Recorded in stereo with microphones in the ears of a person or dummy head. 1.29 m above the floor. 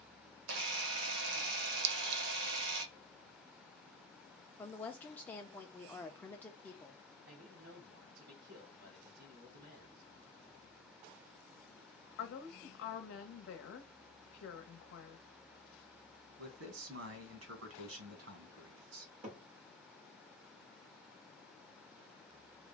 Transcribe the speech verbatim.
From the Western standpoint, we are a primitive people. I need no one to be killed by the continual demands. Are those our men there? Pure inquired. With this, my interpretation, the time agrees.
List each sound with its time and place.
0.5 s a camera shutter: 70° right (ahead or behind), 1.1 m
1.8 s a clink: 40° right (ahead or behind), 0.6 m
4.6 s a woman speaking: 10° left (ahead or behind), 0.6 m
7.2 s a man speaking: 60° right (ahead or behind), 2 m
12.2 s a woman speaking: 70° left (ahead or behind), 0.9 m
16.4 s a man speaking: 70° right (ahead or behind), 1.1 m
19.2 s a cupboard door: 45° right (ahead or behind), 1.3 m